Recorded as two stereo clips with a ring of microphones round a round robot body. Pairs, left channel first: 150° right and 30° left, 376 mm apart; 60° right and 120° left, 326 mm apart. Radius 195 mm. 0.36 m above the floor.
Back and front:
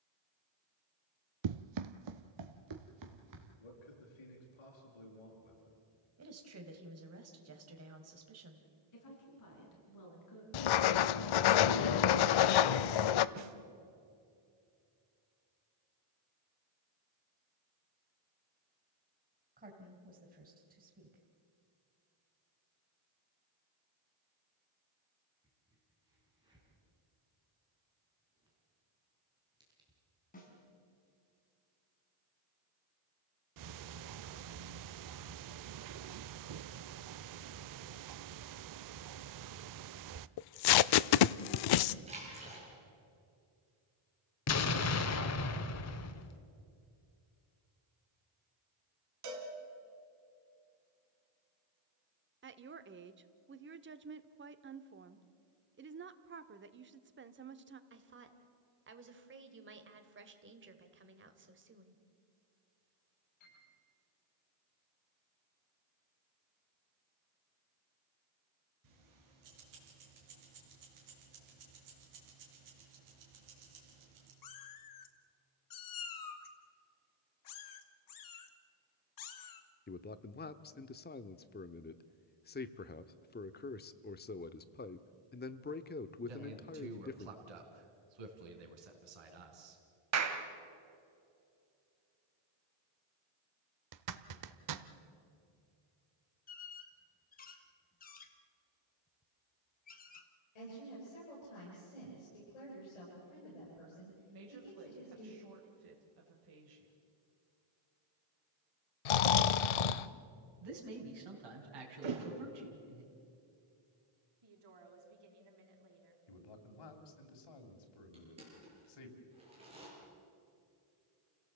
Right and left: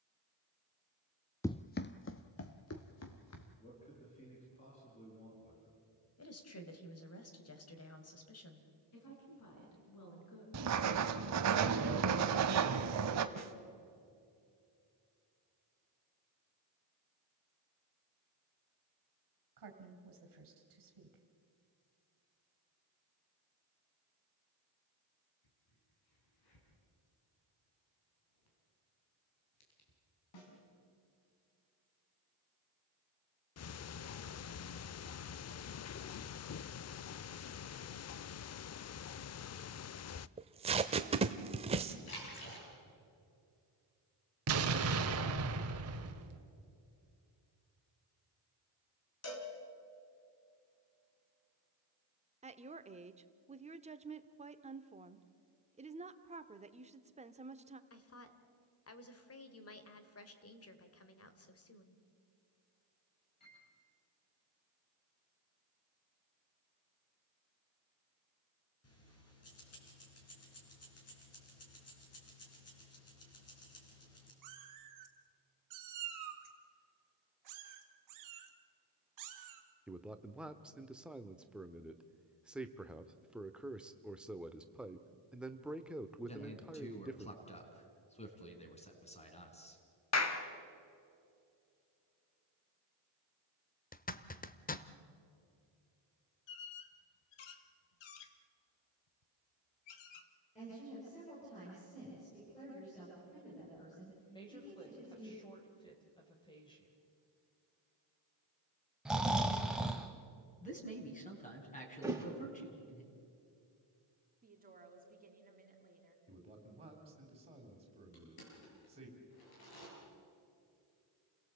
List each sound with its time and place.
1.4 s running footsteps: 20° left, 0.6 m; by 3.5 s 15° right, 3 m
3.6 s a man speaking: 135° right, 6 m
6.2 s a woman speaking: 20° right, 3 m
8.9 s a woman speaking: 105° right, 6 m
10.5 s writing: 175° left, 0.6 m
13.4 s a snare drum: 80° left, 1.7 m
19.6 s a woman speaking: 100° left, 3 m
25.4 s a crack: 50° right, 5 m
30.3 s a snare drum: 80° right, 5 m
33.6 s ticking: 10° right, 0.6 m
40.4 s tape being pulled: 170° right, 0.5 m
42.1 s a splash: 45° right, 7.5 m
44.5 s an explosion: 165° left, 1.3 m
49.2 s a cowbell: 15° right, 3.5 m
52.4 s a woman speaking: 65° left, 1.1 m
57.9 s a woman speaking: 25° right, 2 m
63.4 s a piano: 135° right, 10 m
68.8 s keys jangling: 15° right, 5.5 m
74.4 s a cat meowing: 165° left, 1.7 m
79.9 s a man speaking: 155° right, 0.8 m
86.3 s a man speaking: 10° left, 4 m
90.1 s a clap: 20° right, 2.0 m
93.9 s a zipper: straight ahead, 1.0 m
96.5 s a squeak: 80° right, 1.3 m
100.5 s a woman speaking: 135° right, 9.5 m
104.3 s a woman speaking: 15° left, 2.5 m
109.0 s snoring: 150° right, 0.8 m
110.6 s a man speaking: 10° left, 5 m
112.0 s a thud: 40° left, 4 m
114.4 s a woman speaking: 55° left, 4.5 m
116.3 s a man speaking: 165° right, 3 m
118.1 s crushing: 45° right, 7 m